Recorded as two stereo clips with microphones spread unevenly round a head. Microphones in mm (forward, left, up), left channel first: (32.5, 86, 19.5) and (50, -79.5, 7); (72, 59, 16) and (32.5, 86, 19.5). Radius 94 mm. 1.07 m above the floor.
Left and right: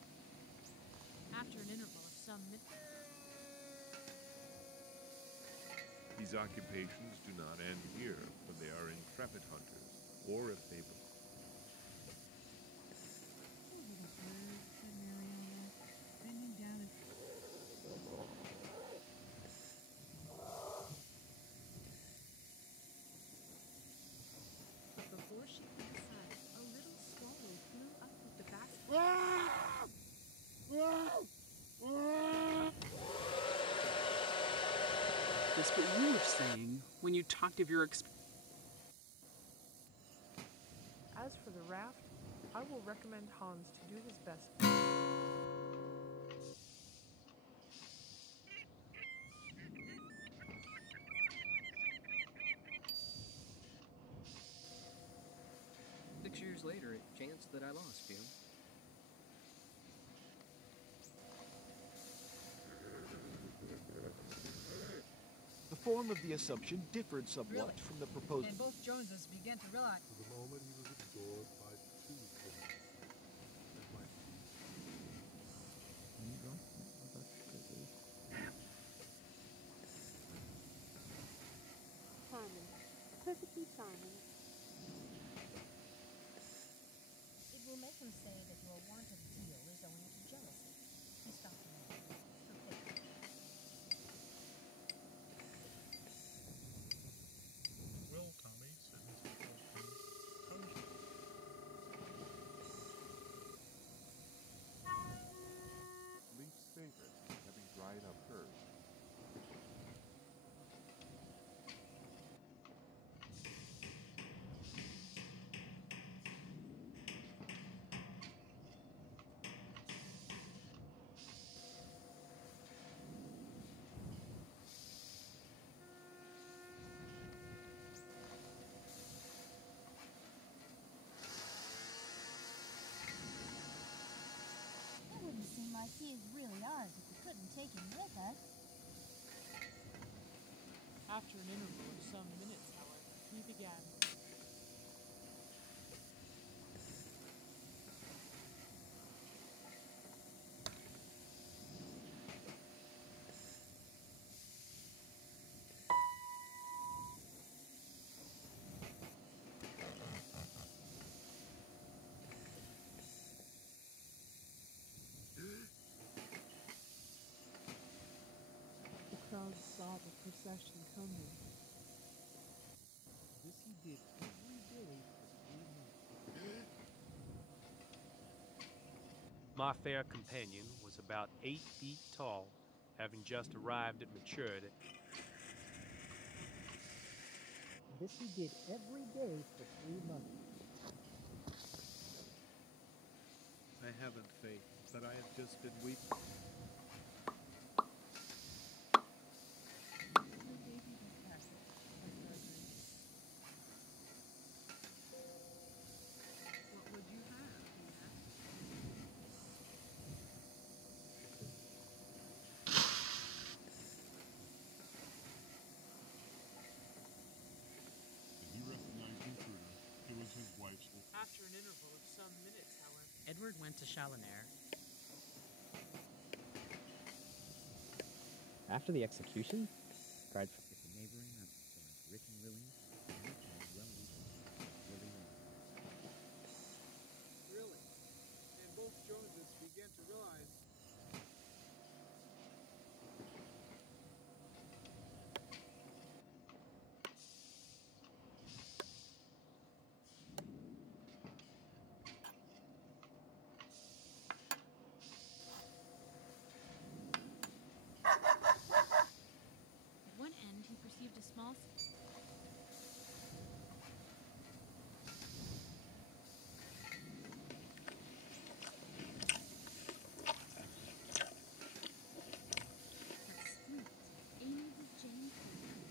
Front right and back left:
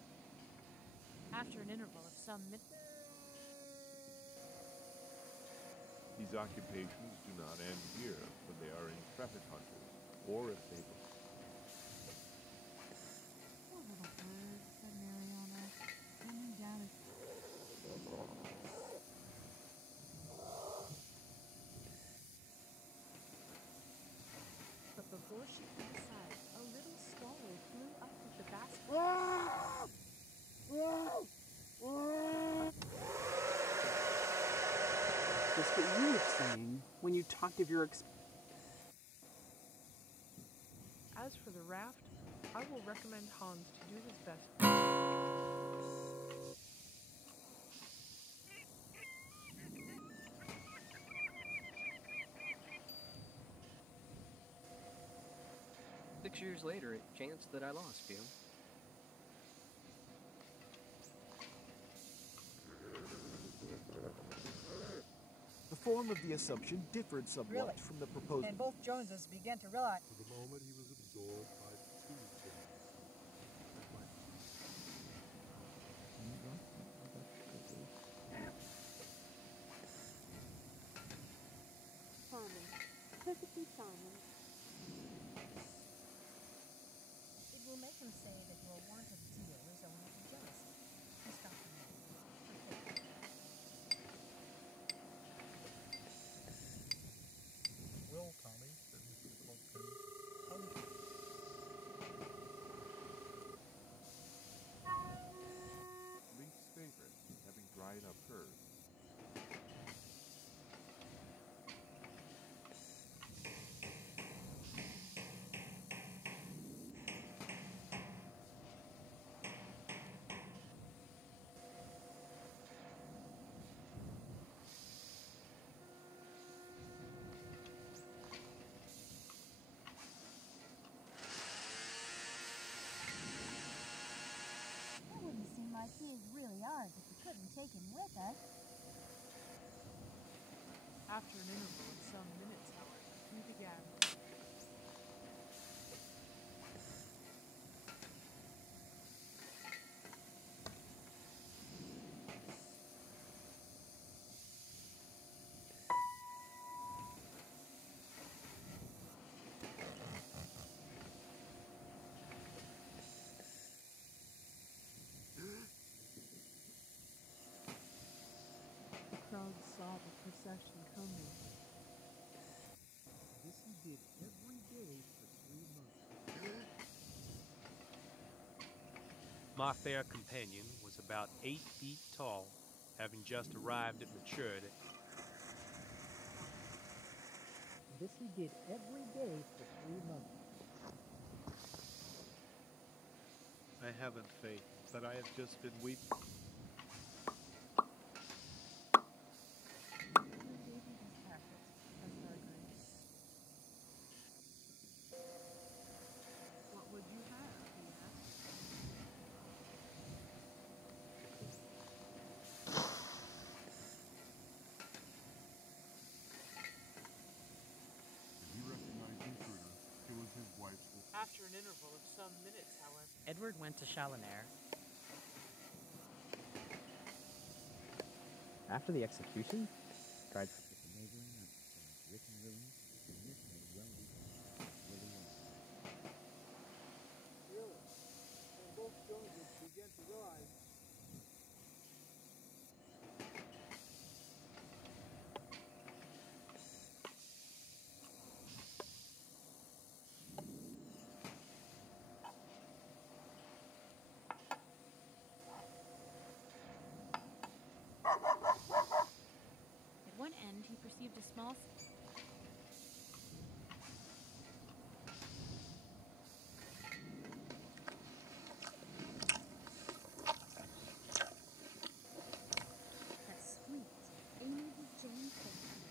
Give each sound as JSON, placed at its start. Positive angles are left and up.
{"t": 1.3, "sound": "a woman speaking", "azimuth_deg": 100}
{"t": 2.7, "sound": "a shout", "azimuth_deg": -170}
{"t": 6.2, "sound": "a man speaking", "azimuth_deg": -110}
{"t": 13.7, "sound": "a woman speaking", "azimuth_deg": 145}
{"t": 17.0, "sound": "a zipper", "azimuth_deg": -155}
{"t": 20.0, "sound": "a cat meowing", "azimuth_deg": 175}
{"t": 25.0, "sound": "a woman speaking", "azimuth_deg": 130}
{"t": 28.9, "sound": "a scream", "azimuth_deg": -70}
{"t": 32.8, "sound": "a hair dryer", "azimuth_deg": 160}
{"t": 35.6, "sound": "a woman speaking", "azimuth_deg": -90}
{"t": 41.1, "sound": "a woman speaking", "azimuth_deg": -25}
{"t": 44.6, "sound": "a guitar", "azimuth_deg": 100}
{"t": 48.5, "sound": "a bird", "azimuth_deg": -125}
{"t": 52.9, "sound": "a bicycle bell", "azimuth_deg": -100}
{"t": 56.2, "sound": "a man speaking", "azimuth_deg": 80}
{"t": 62.6, "sound": "a zipper", "azimuth_deg": -125}
{"t": 65.7, "sound": "a man speaking", "azimuth_deg": 0}
{"t": 67.5, "sound": "a woman speaking", "azimuth_deg": 115}
{"t": 70.1, "sound": "a man speaking", "azimuth_deg": 170}
{"t": 76.2, "sound": "a woman speaking", "azimuth_deg": -160}
{"t": 78.3, "sound": "whispering", "azimuth_deg": -90}
{"t": 82.2, "sound": "a woman speaking", "azimuth_deg": -160}
{"t": 87.5, "sound": "a woman speaking", "azimuth_deg": 165}
{"t": 93.0, "sound": "a clink", "azimuth_deg": 50}
{"t": 98.1, "sound": "a man speaking", "azimuth_deg": -110}
{"t": 99.8, "sound": "a ringtone", "azimuth_deg": 120}
{"t": 104.8, "sound": "a flute", "azimuth_deg": 135}
{"t": 106.3, "sound": "a man speaking", "azimuth_deg": -15}
{"t": 113.4, "sound": "hammering", "azimuth_deg": 110}
{"t": 125.8, "sound": "a trumpet", "azimuth_deg": -165}
{"t": 131.1, "sound": "a blender", "azimuth_deg": 45}
{"t": 135.1, "sound": "a woman speaking", "azimuth_deg": -155}
{"t": 141.1, "sound": "a woman speaking", "azimuth_deg": -25}
{"t": 144.0, "sound": "a snare drum", "azimuth_deg": 65}
{"t": 150.7, "sound": "tapping", "azimuth_deg": -75}
{"t": 155.9, "sound": "a piano", "azimuth_deg": -75}
{"t": 159.6, "sound": "tape being pulled", "azimuth_deg": 170}
{"t": 165.4, "sound": "a gasp", "azimuth_deg": 135}
{"t": 169.1, "sound": "a woman speaking", "azimuth_deg": -25}
{"t": 173.3, "sound": "a man speaking", "azimuth_deg": 150}
{"t": 176.3, "sound": "a gasp", "azimuth_deg": 145}
{"t": 179.6, "sound": "a man speaking", "azimuth_deg": -20}
{"t": 184.8, "sound": "a blender", "azimuth_deg": 145}
{"t": 187.9, "sound": "a man speaking", "azimuth_deg": -150}
{"t": 190.6, "sound": "scissors", "azimuth_deg": -150}
{"t": 193.8, "sound": "a man speaking", "azimuth_deg": 75}
{"t": 196.1, "sound": "a pop", "azimuth_deg": 10}
{"t": 200.5, "sound": "a woman speaking", "azimuth_deg": 150}
{"t": 205.1, "sound": "a piano", "azimuth_deg": 135}
{"t": 206.7, "sound": "a woman speaking", "azimuth_deg": 135}
{"t": 211.2, "sound": "a toilet flushing", "azimuth_deg": -160}
{"t": 212.7, "sound": "breaking glass", "azimuth_deg": -105}
{"t": 218.4, "sound": "a man speaking", "azimuth_deg": -150}
{"t": 221.1, "sound": "a woman speaking", "azimuth_deg": 95}
{"t": 223.3, "sound": "a man speaking", "azimuth_deg": 90}
{"t": 224.7, "sound": "chopping", "azimuth_deg": 150}
{"t": 228.7, "sound": "a man speaking", "azimuth_deg": -35}
{"t": 230.7, "sound": "a man speaking", "azimuth_deg": 180}
{"t": 237.5, "sound": "a woman speaking", "azimuth_deg": -90}
{"t": 245.3, "sound": "chopping", "azimuth_deg": -105}
{"t": 252.2, "sound": "cutlery clinking", "azimuth_deg": -120}
{"t": 258.0, "sound": "a dog barking", "azimuth_deg": -80}
{"t": 260.1, "sound": "a woman speaking", "azimuth_deg": 95}
{"t": 261.8, "sound": "a violin", "azimuth_deg": -105}
{"t": 267.5, "sound": "chewing", "azimuth_deg": 150}
{"t": 273.3, "sound": "a woman speaking", "azimuth_deg": 125}